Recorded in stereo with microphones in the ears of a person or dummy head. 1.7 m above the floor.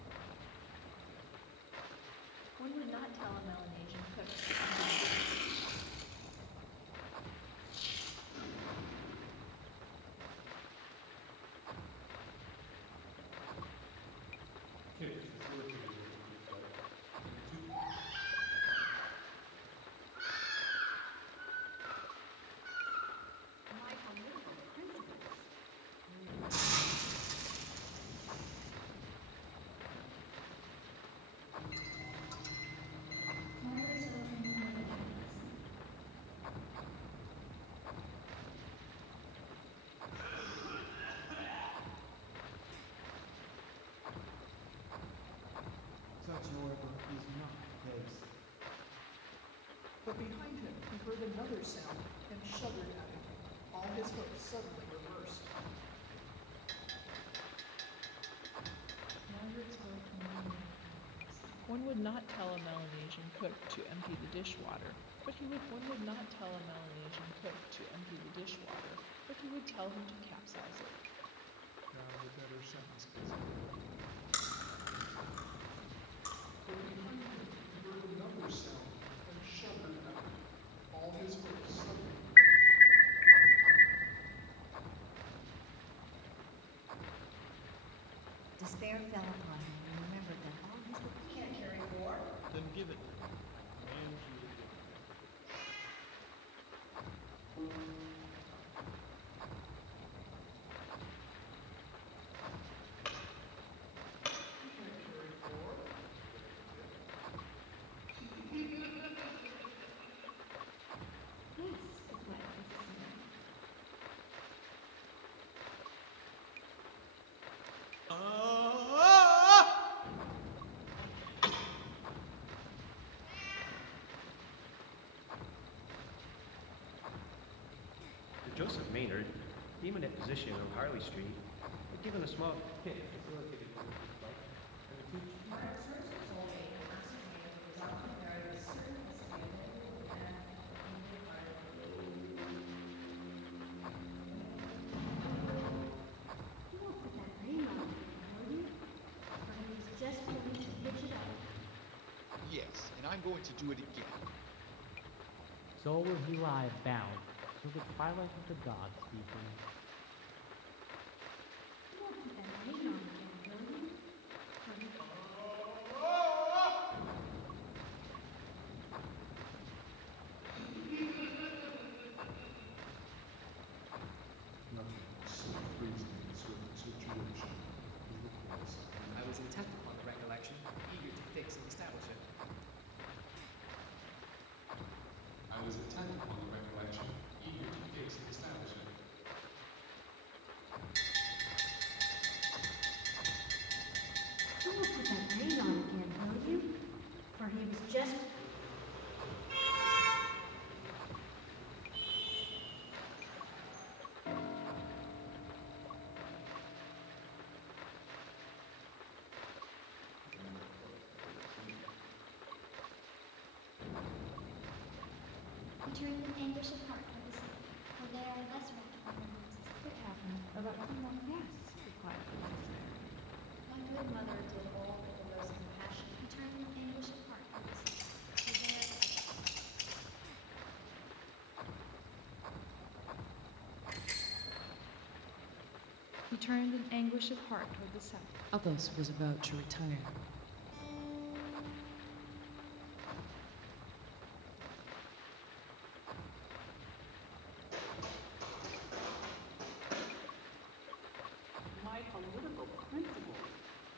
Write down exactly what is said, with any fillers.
One would not tell a Melanesian cook to Kick is facilitated with a good foot and a two point. My political principles. Modern social management. Such, however, is not the case. But behind him he heard another sound and shuddered at it. All his hopes suddenly reversed. Margaret spoke meaningly and carelessly. One would not tell a Melanesian cook to empty the dishwater, but he would one would not tell a Melanesian cook to empty the dishwater, but he would tell him to capsize it. Now the better sentence, please. But behind him he heard another sound and shuddered at it. All his hopes suddenly Despair fell upon him when he remembered that all his... He can't carry four. Then give it to me. I command you to give it. He can't carry four. Yes, replied Princess Mary. Joseph Maynard, demon at position of Harley Street, had given a small kick facilitated with a good fight and a two. Margaret first told me to ascertain if the doctor carried a certain history of negative and tender-hearted. You won't put that ring on again, will you? Friday's just finished to hitch it up. Yes, and I'm going to do it again. So will he lie bound till the twilight of the gods be here. You won't put that ring on again, will you? Friday. Nothing so freezing in certain situations as the pulse of the... I was intent upon the recollection, eager to fix and establish it. I was intent upon the recollection, eager to fix and establish it. You won't put that ring on again, will you? For he was just... He turned with anguish of heart toward the city, for there less rapid than her princess. It happened about two months. Yes, replied Princess Mary. My good mother did all with the most compassion. He turned with anguish of heart toward the city, for there... He turned in anguish of heart toward the south. Athos was about to retire. My political principles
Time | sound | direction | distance
2.6 | a woman speaking | 50° left (ahead or behind) | 1.4 m
4.3 | tearing paper | 60° left (ahead or behind) | 2.5 m
8.2 | an explosion | 65° left (ahead or behind) | 1.4 m
14.9 | a man speaking | 60° right (ahead or behind) | 2.5 m
17.7 | a baby crying | 10° right (ahead or behind) | 7.5 m
23.7 | a woman speaking | 50° right (ahead or behind) | 2 m
26.5 | a hiss | 70° right (ahead or behind) | 2.5 m
31.6 | a microwave | 20° left (ahead or behind) | 1.0 m
33.6 | a woman speaking | 40° right (ahead or behind) | 9 m
40.1 | a cough | 55° right (ahead or behind) | 2.5 m
46.2 | a man speaking | 60° right (ahead or behind) | 1.4 m
50.1 | a woman speaking | 15° left (ahead or behind) | 3 m
56.7 | a bell | 50° right (ahead or behind) | 1.1 m
59.3 | a woman speaking | 25° right (ahead or behind) | 1.7 m
61.7 | a woman speaking | 30° left (ahead or behind) | 0.5 m
65.7 | a woman speaking | 25° right (ahead or behind) | 1.0 m
71.9 | a man speaking | 55° right (ahead or behind) | 1.2 m
74.3 | chewing | 20° left (ahead or behind) | 2.5 m
76.7 | a woman speaking | 5° right (ahead or behind) | 7.5 m
82.4 | an alarm | 15° left (ahead or behind) | 0.5 m
88.6 | a woman speaking | 50° right (ahead or behind) | 1.3 m
91.2 | a man speaking | 25° right (ahead or behind) | 7.5 m
92.5 | a man speaking | 85° left | 1.0 m
95.4 | a cat meowing | 45° right (ahead or behind) | 6.5 m
97.6 | a piano | 25° left (ahead or behind) | 5.5 m
103.0 | a clunk | 10° left (ahead or behind) | 3.5 m
104.6 | a man speaking | 5° right (ahead or behind) | 6.5 m
108.1 | laughter | 55° right (ahead or behind) | 5 m
111.6 | a woman speaking | 45° left (ahead or behind) | 1.5 m
118.1 | a scream | 70° right (ahead or behind) | 1.1 m
121.0 | a door slam | 20° left (ahead or behind) | 1.8 m
123.2 | a cat meowing | 5° left (ahead or behind) | 5.5 m
128.5 | a man speaking | 60° left (ahead or behind) | 1.3 m
132.7 | a man speaking | 10° right (ahead or behind) | 1.9 m
135.4 | a woman speaking | 50° right (ahead or behind) | 7.5 m
141.6 | singing | 60° left (ahead or behind) | 5.5 m
144.9 | a sliding door | 25° left (ahead or behind) | 1.1 m
146.7 | a woman speaking | 65° right (ahead or behind) | 3 m
150.3 | a drawer | 70° left (ahead or behind) | 3 m
152.4 | a man speaking | 55° right (ahead or behind) | 0.6 m
155.8 | a man speaking | 65° left (ahead or behind) | 0.6 m
161.9 | a woman speaking | 65° left (ahead or behind) | 2.5 m
165.0 | a scream | 5° left (ahead or behind) | 6 m
170.4 | laughter | 40° right (ahead or behind) | 9 m
174.7 | a man speaking | 85° right | 2 m
179.2 | a man speaking | 60° right (ahead or behind) | 2 m
185.5 | a man speaking | 60° right (ahead or behind) | 8 m
190.9 | a bell | 85° right | 3 m
194.7 | a woman speaking | 40° right (ahead or behind) | 2 m
198.4 | a car horn | 40° right (ahead or behind) | 8 m
204.2 | a piano | 50° left (ahead or behind) | 1.4 m
210.2 | a man speaking | 20° right (ahead or behind) | 6 m
215.9 | a woman speaking | 30° right (ahead or behind) | 3 m
219.8 | a woman speaking | 20° right (ahead or behind) | 1.2 m
221.3 | a woman speaking | 40° left (ahead or behind) | 0.7 m
223.7 | a woman speaking | 65° right (ahead or behind) | 3.5 m
226.2 | a woman speaking | 75° right (ahead or behind) | 2 m
227.9 | scissors | 50° left (ahead or behind) | 1.0 m
233.9 | a bicycle bell | 45° right (ahead or behind) | 3 m
236.3 | a woman speaking | 50° left (ahead or behind) | 0.7 m
238.5 | a woman speaking | 50° right (ahead or behind) | 0.6 m
240.7 | a guitar | 10° right (ahead or behind) | 5 m
247.7 | footsteps | 50° right (ahead or behind) | 7 m
251.7 | a woman speaking | 30° right (ahead or behind) | 3 m